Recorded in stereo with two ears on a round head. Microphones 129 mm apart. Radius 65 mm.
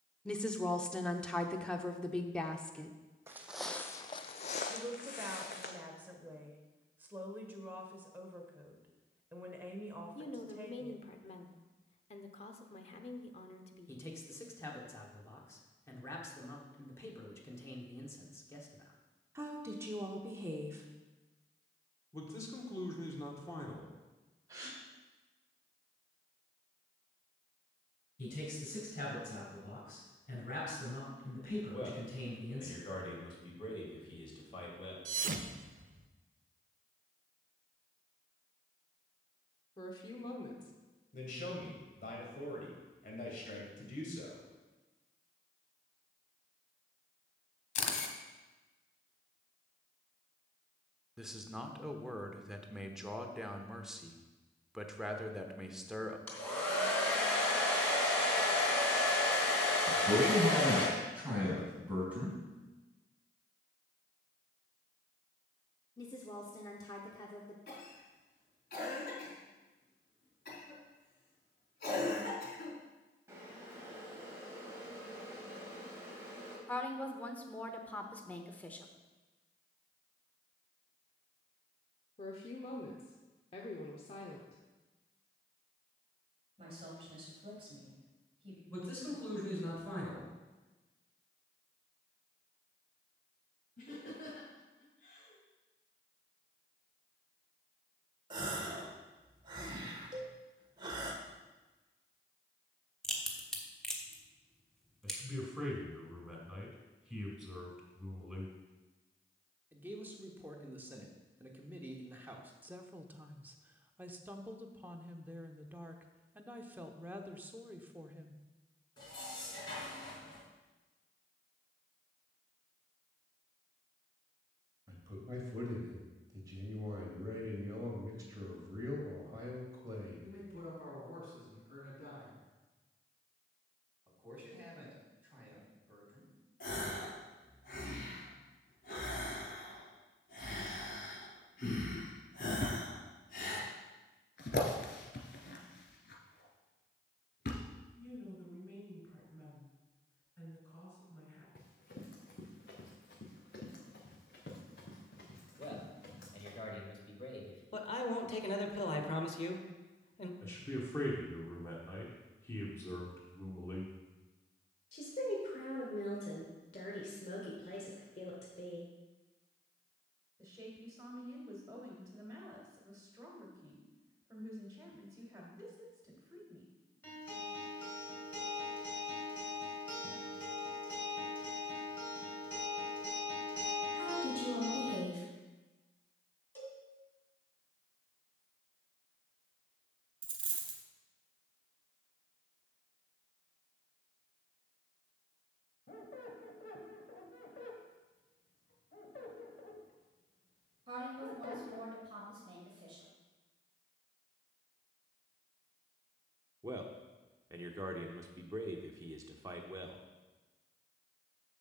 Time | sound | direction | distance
0.2 | a woman speaking | 5° left (ahead or behind) | 0.7 m
3.3 | footsteps | 20° right (ahead or behind) | 0.8 m
4.7 | a woman speaking | 15° right (ahead or behind) | 1.4 m
10.2 | a woman speaking | 45° left (ahead or behind) | 0.9 m
13.9 | a man speaking | 20° left (ahead or behind) | 1.3 m
19.4 | a woman speaking | 20° right (ahead or behind) | 1.1 m
22.1 | a man speaking | 20° left (ahead or behind) | 1.4 m
24.5 | a gasp | 25° right (ahead or behind) | 2 m
28.2 | a man speaking | 65° left (ahead or behind) | 4 m
31.7 | a man speaking | 35° left (ahead or behind) | 3 m
35.0 | a thud | 60° right (ahead or behind) | 0.7 m
39.8 | a woman speaking | 30° left (ahead or behind) | 1.3 m
41.1 | a man speaking | 60° left (ahead or behind) | 2.5 m
47.8 | a camera shutter | 50° left (ahead or behind) | 1.2 m
51.2 | a man speaking | 5° right (ahead or behind) | 0.9 m
56.3 | a hair dryer | 10° left (ahead or behind) | 3 m
59.9 | a man speaking | 10° right (ahead or behind) | 4 m
66.0 | a woman speaking | 25° left (ahead or behind) | 1.0 m
67.7 | a cough | 75° left (ahead or behind) | 4 m
73.3 | boiling | 20° right (ahead or behind) | 2.5 m
76.7 | a woman speaking | 10° left (ahead or behind) | 0.9 m
82.2 | a woman speaking | 40° left (ahead or behind) | 1.0 m
86.6 | a woman speaking | 40° right (ahead or behind) | 2 m
88.7 | a man speaking | 15° left (ahead or behind) | 5 m
93.8 | laughter | 65° left (ahead or behind) | 3 m
98.3 | a gasp | 30° right (ahead or behind) | 1.4 m
100.1 | a cowbell | 35° right (ahead or behind) | 1.6 m
103.0 | a crack | 5° left (ahead or behind) | 1.3 m
105.0 | a man speaking | centre (ahead or behind) | 2.5 m
109.7 | a man speaking | 15° right (ahead or behind) | 1.1 m
112.6 | a woman speaking | 15° right (ahead or behind) | 0.8 m
119.0 | dishes clattering | 30° left (ahead or behind) | 3.5 m
124.9 | a man speaking | 25° right (ahead or behind) | 2.5 m
130.2 | a man speaking | 70° left (ahead or behind) | 4.5 m
134.1 | a man speaking | 10° right (ahead or behind) | 3.5 m
136.6 | a gasp | 70° left (ahead or behind) | 4 m
142.6 | a thud | 75° left (ahead or behind) | 1.7 m
148.0 | a woman speaking | 15° left (ahead or behind) | 5 m
151.6 | running footsteps | 70° left (ahead or behind) | 2.5 m
155.6 | a man speaking | 40° left (ahead or behind) | 2 m
157.7 | a man speaking | 45° left (ahead or behind) | 1.2 m
160.4 | a man speaking | 20° left (ahead or behind) | 1.4 m
164.9 | a woman speaking | 55° left (ahead or behind) | 1.6 m
170.4 | a woman speaking | 15° right (ahead or behind) | 1.7 m
177.0 | a guitar | 15° left (ahead or behind) | 2.5 m
183.9 | a woman speaking | 75° left (ahead or behind) | 5 m
186.6 | a cowbell | 15° left (ahead or behind) | 2 m
190.2 | a dropped coin | 40° right (ahead or behind) | 1.5 m
195.9 | a squeak | 60° left (ahead or behind) | 1.4 m
200.9 | a woman speaking | 35° right (ahead or behind) | 2 m
206.6 | a man speaking | 25° right (ahead or behind) | 0.9 m